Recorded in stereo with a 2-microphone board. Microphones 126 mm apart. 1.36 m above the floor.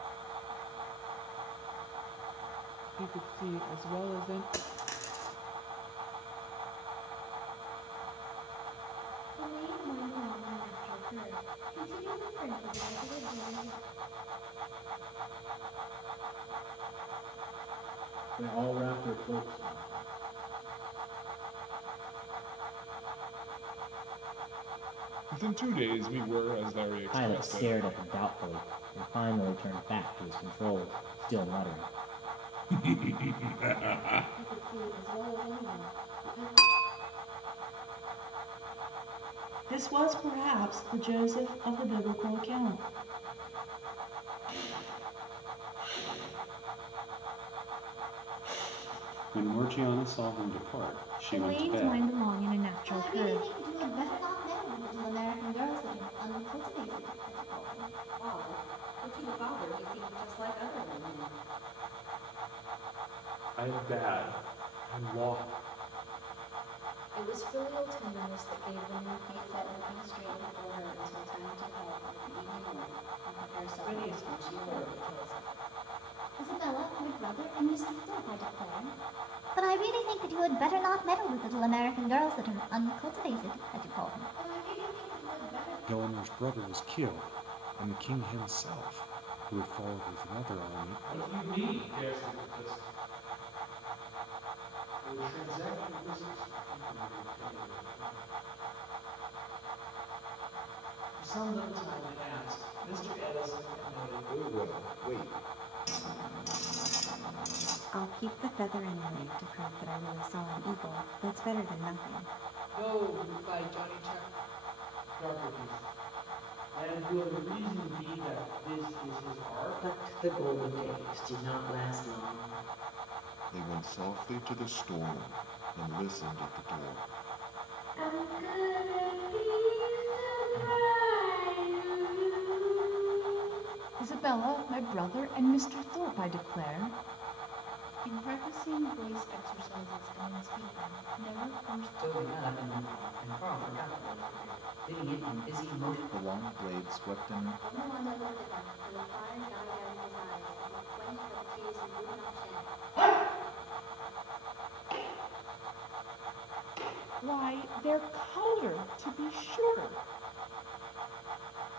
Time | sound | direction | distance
3.0 | a woman speaking | 10° left (ahead or behind) | 0.7 m
4.5 | a dropped coin | 25° left (ahead or behind) | 0.9 m
9.4 | a woman speaking | 80° left | 1.8 m
12.7 | frying | 30° right (ahead or behind) | 6 m
18.4 | a man speaking | centre (ahead or behind) | 1.6 m
25.3 | a man speaking | 75° right (ahead or behind) | 0.7 m
27.1 | a man speaking | 70° left (ahead or behind) | 0.6 m
32.7 | laughter | 60° left (ahead or behind) | 0.8 m
34.4 | a woman speaking | 45° left (ahead or behind) | 3.5 m
36.6 | a bell | 30° left (ahead or behind) | 0.6 m
39.7 | a woman speaking | 70° right (ahead or behind) | 1.3 m
44.5 | a squeak | 15° left (ahead or behind) | 5.5 m
49.3 | a man speaking | 60° left (ahead or behind) | 0.9 m
51.3 | a woman speaking | 80° right | 1.0 m
52.9 | a woman speaking | 50° left (ahead or behind) | 3 m
58.2 | a woman speaking | 60° left (ahead or behind) | 7 m
63.6 | a man speaking | 25° right (ahead or behind) | 3.5 m
67.2 | a woman speaking | 60° left (ahead or behind) | 2.5 m
69.3 | a woman speaking | 60° left (ahead or behind) | 9.5 m
73.8 | a woman speaking | 85° left | 4 m
76.4 | a woman speaking | 35° left (ahead or behind) | 2.5 m
79.6 | a woman speaking | 5° left (ahead or behind) | 0.8 m
84.4 | a woman speaking | 10° left (ahead or behind) | 9.5 m
85.9 | a man speaking | 50° right (ahead or behind) | 0.5 m
91.1 | a man speaking | 35° right (ahead or behind) | 10 m
95.0 | a man speaking | 20° right (ahead or behind) | 8.5 m
101.2 | a woman speaking | 20° left (ahead or behind) | 9.5 m
104.3 | a man speaking | 65° left (ahead or behind) | 2 m
105.9 | a clink | 65° left (ahead or behind) | 1.0 m
107.9 | a woman speaking | 15° left (ahead or behind) | 1.3 m
112.7 | a woman speaking | 45° right (ahead or behind) | 2.5 m
115.2 | a man speaking | 10° right (ahead or behind) | 8 m
119.8 | a woman speaking | 70° left (ahead or behind) | 7 m
123.5 | a man speaking | 85° left | 0.8 m
128.0 | singing | 15° left (ahead or behind) | 2.5 m
134.0 | a woman speaking | 20° left (ahead or behind) | 1.1 m
138.1 | a woman speaking | 85° left | 3 m
142.0 | a man speaking | 65° left (ahead or behind) | 4.5 m
146.1 | a man speaking | 25° right (ahead or behind) | 0.8 m
147.6 | a woman speaking | 25° right (ahead or behind) | 4 m
153.0 | a dog barking | 65° left (ahead or behind) | 10 m
154.9 | chopping | 45° right (ahead or behind) | 8.5 m
157.2 | a woman speaking | 65° left (ahead or behind) | 0.8 m